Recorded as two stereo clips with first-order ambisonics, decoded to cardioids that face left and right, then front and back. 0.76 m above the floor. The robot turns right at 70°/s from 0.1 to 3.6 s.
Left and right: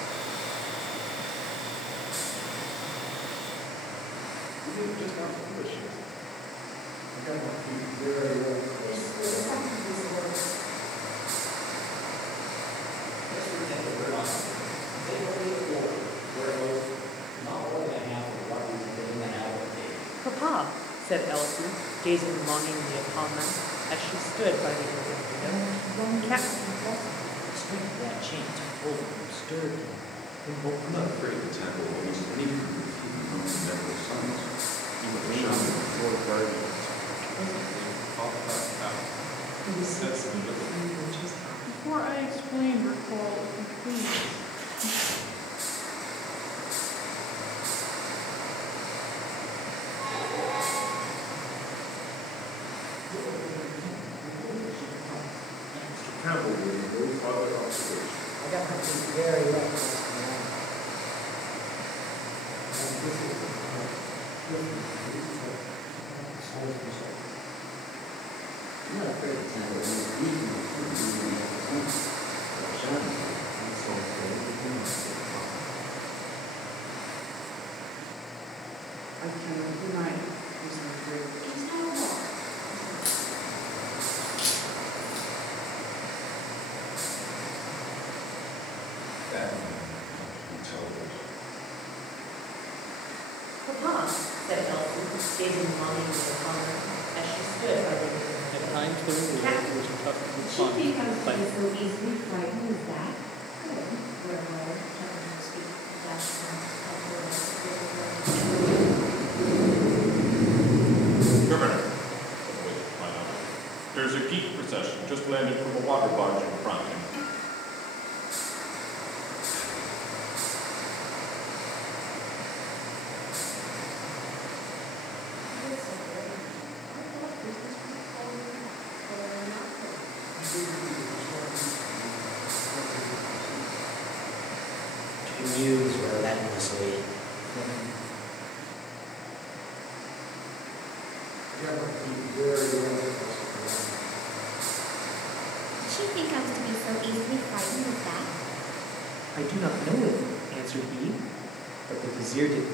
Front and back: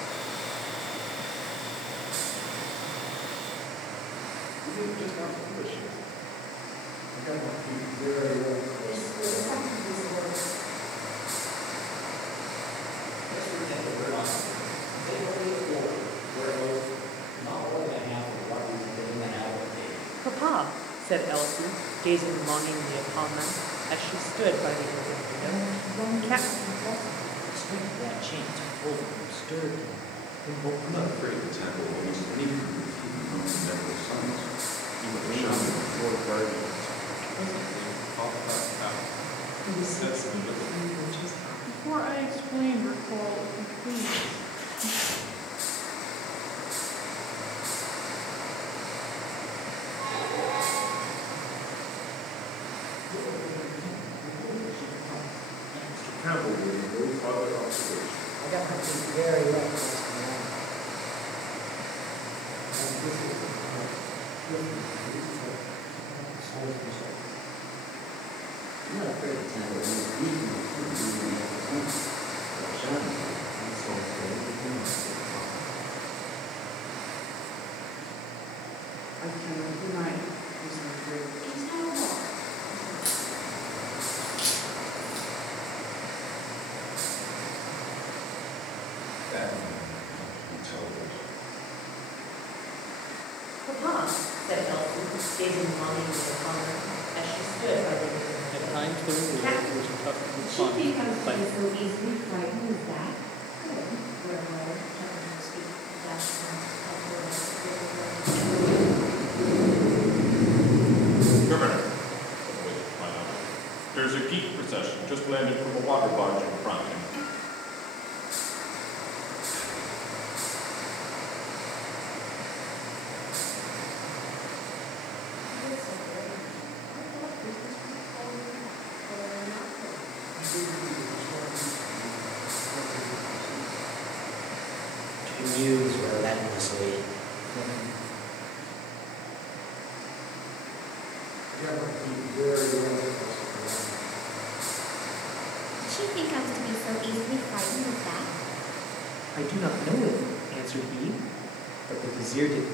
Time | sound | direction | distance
4.7 | a man speaking | 80° left | 1.4 m
7.1 | a man speaking | 35° right | 3.5 m
8.8 | a woman speaking | 65° left | 3 m
13.3 | a man speaking | 25° left | 2 m
20.2 | a woman speaking | 160° left | 0.6 m
25.4 | a woman speaking | 80° right | 1.8 m
27.5 | a man speaking | 65° left | 1.0 m
30.8 | a man speaking | 45° left | 1.7 m
35.0 | a man speaking | 95° right | 0.6 m
37.4 | a man speaking | 20° right | 1.3 m
39.6 | a woman speaking | 30° right | 1.7 m
41.7 | a woman speaking | 70° left | 1.0 m
43.9 | tearing paper | 50° right | 3 m
50.0 | a squeak | 165° right | 0.6 m
53.1 | a man speaking | 15° right | 3 m
55.9 | a man speaking | 55° left | 1.5 m
58.4 | a man speaking | 155° right | 0.9 m
62.7 | a man speaking | 120° left | 2 m
68.9 | a man speaking | 110° left | 2.0 m
73.6 | a man speaking | 70° right | 1.8 m
79.2 | a woman speaking | 65° right | 1.1 m
81.4 | a woman speaking | 60° right | 3 m
83.0 | a crack | 55° left | 3 m
89.3 | a man speaking | 75° left | 2.5 m
93.7 | a woman speaking | 45° right | 1.9 m
98.5 | a man speaking | 95° right | 0.8 m
100.4 | a woman speaking | 105° left | 1.8 m
103.6 | a woman speaking | 115° left | 3.5 m
108.3 | a sliding door | 5° left | 2 m
111.5 | a man speaking | 45° right | 1.3 m
117.1 | a guitar | 65° left | 1.4 m
119.5 | whispering | 60° left | 2.5 m
125.5 | a woman speaking | 25° right | 1.1 m
126.9 | a woman speaking | 70° right | 1.4 m
130.4 | a man speaking | 150° left | 1.0 m
135.3 | a man speaking | 150° left | 1.3 m
141.5 | a man speaking | 10° right | 2.5 m
145.8 | a woman speaking | 90° right | 0.9 m
149.3 | a man speaking | 65° right | 0.9 m